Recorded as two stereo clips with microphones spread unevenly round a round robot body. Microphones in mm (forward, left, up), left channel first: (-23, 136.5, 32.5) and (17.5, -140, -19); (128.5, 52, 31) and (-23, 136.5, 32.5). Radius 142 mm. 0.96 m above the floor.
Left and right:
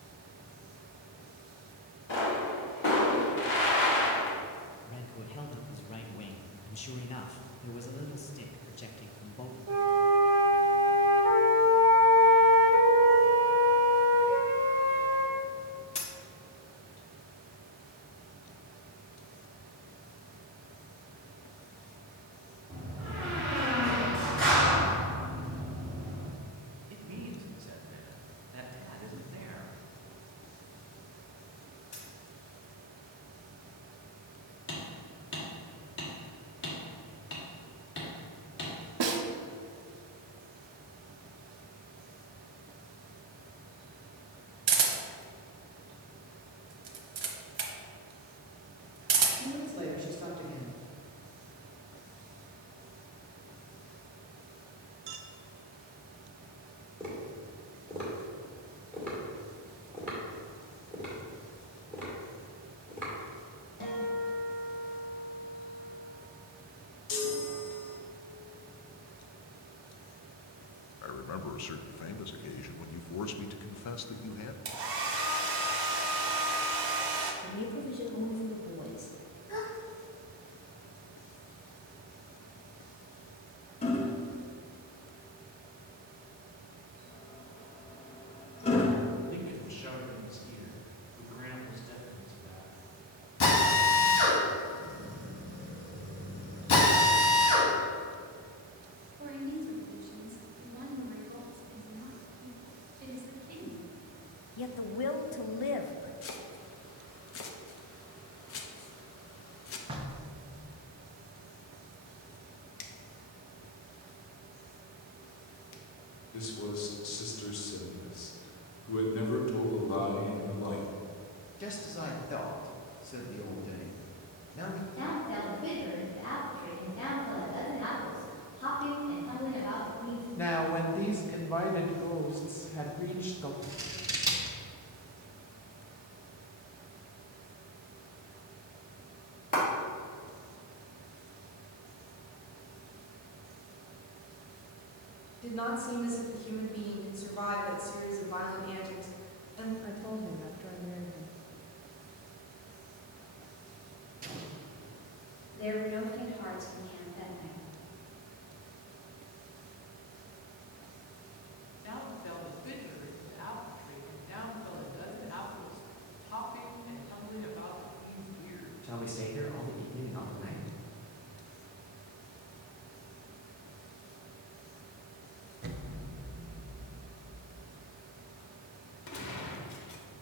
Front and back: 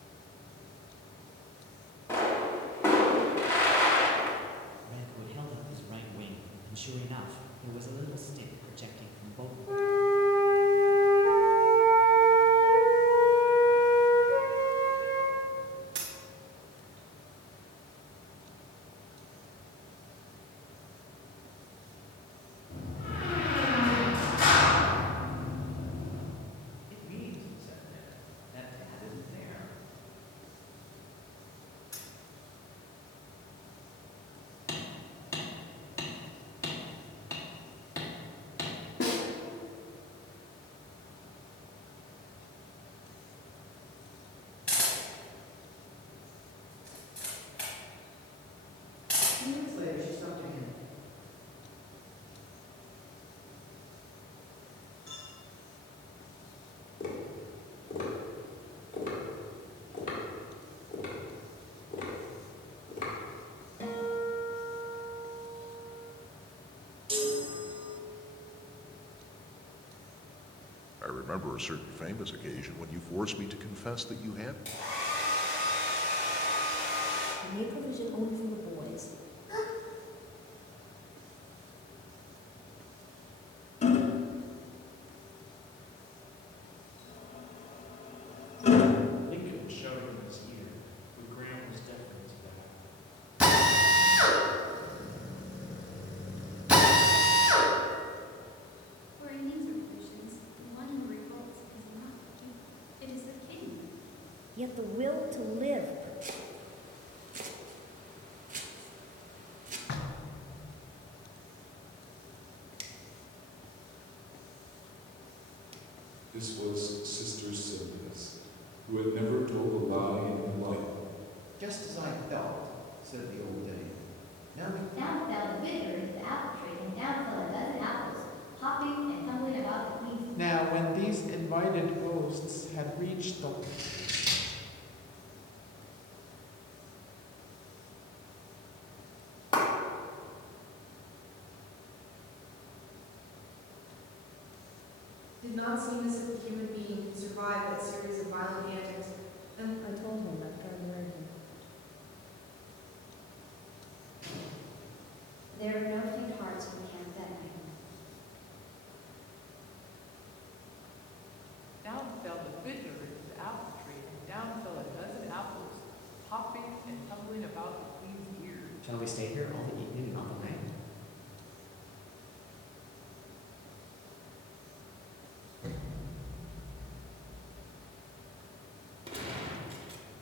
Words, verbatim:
Redcoat held up his right wing, and sure enough, there was a little stick projecting from both. Minutes later, she stopped again. I remember a certain famous occasion when you forced me to confess that you had. I made provision only for the boys. Lincoln shouted in his ear, but Graham was deafening his back. For in these revolutions, one who revolts is not the king, it is the king. Yet the will to live. This was Sister Sylvius, who had never told a lie in her life. Just as I thought, said the old dame. Now we down fell Whither into the apple tree, and down fell a dozen apples, hopping and tumbling about the queen's. Now when these invited ghosts had reached the did not seem as if a human being could survive that series of violent antics, and I told him after I married him. There were no faint hearts in camp that night. Down fell the bitter into the apple tree, and down fell a dozen apples, hopping and tumbling about the queen's ears. Shall we stay here all the evening and all the night?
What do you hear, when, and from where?
2.1 s a pop: 45° left, 1.9 m
4.9 s a man speaking: 165° left, 0.6 m
9.7 s a flute: 125° right, 1.7 m
15.9 s a dropped coin: 160° left, 0.8 m
22.7 s a door slam: 10° left, 1.6 m
26.9 s a man speaking: 80° right, 1.0 m
31.9 s a dropped coin: 40° left, 2 m
34.7 s hammering: 45° left, 1.7 m
39.0 s a snare drum: 85° right, 0.9 m
44.7 s a camera shutter: 115° right, 1.0 m
49.4 s a man speaking: 150° right, 1.5 m
55.1 s a clink: 115° right, 0.7 m
57.0 s tapping: 15° left, 2 m
63.8 s a guitar: 50° left, 2.5 m
67.1 s a chime: 95° left, 0.9 m
71.0 s a man speaking: 60° left, 0.5 m
74.7 s a hair dryer: 90° right, 1.1 m
77.4 s a woman speaking: 40° left, 1.3 m
79.5 s a gasp: 35° left, 1.2 m
83.8 s hammering: 30° left, 0.5 m
89.2 s a man speaking: 15° left, 1.9 m
93.4 s a drill: 70° left, 1.9 m
99.2 s a woman speaking: 25° right, 1.3 m
104.6 s a woman speaking: 105° left, 0.7 m
106.2 s chopping: 135° left, 0.7 m
109.9 s knocking: 15° right, 0.7 m
112.8 s a finger snap: 90° left, 0.8 m
116.3 s a man speaking: 140° left, 1.1 m
121.6 s a man speaking: 160° left, 1.1 m
125.0 s a woman speaking: 20° left, 2 m
130.4 s a woman speaking: 10° left, 1.0 m
133.6 s scissors: 145° right, 0.8 m
139.5 s a clap: 35° left, 1.8 m
145.4 s a woman speaking: 175° left, 1.8 m
149.8 s a woman speaking: 5° right, 0.6 m
154.2 s an explosion: 145° right, 0.6 m
155.5 s a woman speaking: 40° left, 2.5 m
161.8 s a woman speaking: 50° left, 1.5 m
168.8 s a man speaking: 10° left, 0.9 m
175.6 s an explosion: 135° right, 0.6 m
179.1 s a gunshot: 90° left, 1.1 m